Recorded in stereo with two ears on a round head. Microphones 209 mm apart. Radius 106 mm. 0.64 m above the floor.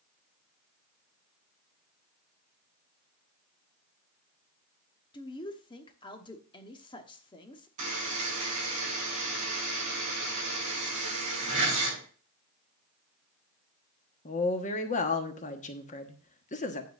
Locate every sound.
5.1 s a woman speaking: 20° left (ahead or behind), 1.1 m
7.8 s a buzzer: 30° right (ahead or behind), 6.5 m
14.2 s a woman speaking: 30° left (ahead or behind), 1.2 m